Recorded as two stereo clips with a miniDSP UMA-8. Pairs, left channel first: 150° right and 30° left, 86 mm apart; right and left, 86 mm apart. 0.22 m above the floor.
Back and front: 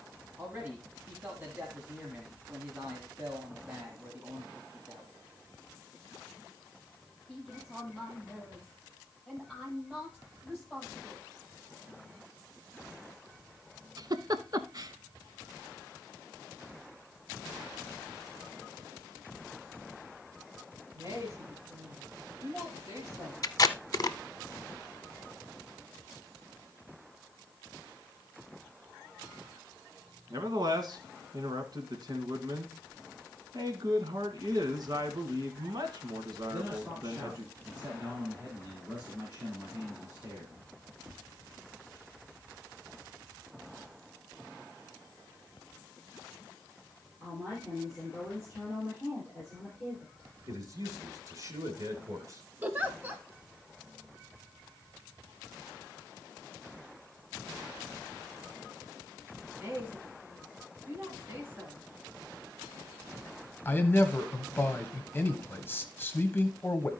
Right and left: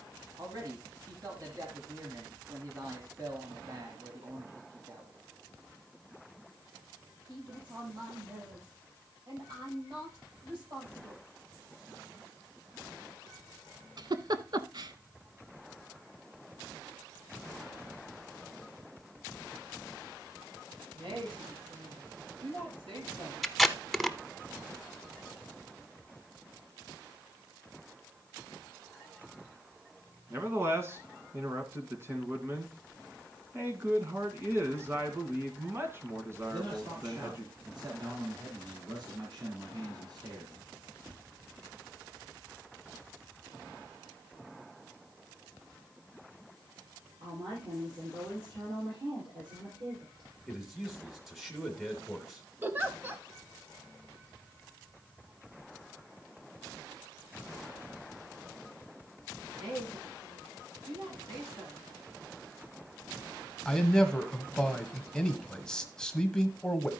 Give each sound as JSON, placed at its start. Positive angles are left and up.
{"t": 0.4, "sound": "a man speaking", "azimuth_deg": 85, "distance_m": 1.8}
{"t": 7.3, "sound": "a woman speaking", "azimuth_deg": 115, "distance_m": 8.0}
{"t": 14.0, "sound": "a giggle", "azimuth_deg": 65, "distance_m": 0.6}
{"t": 20.9, "sound": "a woman speaking", "azimuth_deg": 75, "distance_m": 5.0}
{"t": 23.4, "sound": "tape being pulled", "azimuth_deg": 180, "distance_m": 0.6}
{"t": 30.3, "sound": "a man speaking", "azimuth_deg": 35, "distance_m": 1.9}
{"t": 36.5, "sound": "a man speaking", "azimuth_deg": 95, "distance_m": 4.0}
{"t": 41.0, "sound": "tapping", "azimuth_deg": 100, "distance_m": 7.0}
{"t": 47.2, "sound": "a woman speaking", "azimuth_deg": 105, "distance_m": 6.0}
{"t": 50.5, "sound": "a man speaking", "azimuth_deg": 5, "distance_m": 2.5}
{"t": 52.6, "sound": "a giggle", "azimuth_deg": 60, "distance_m": 1.0}
{"t": 59.5, "sound": "a woman speaking", "azimuth_deg": 85, "distance_m": 3.5}
{"t": 63.6, "sound": "a man speaking", "azimuth_deg": -160, "distance_m": 1.2}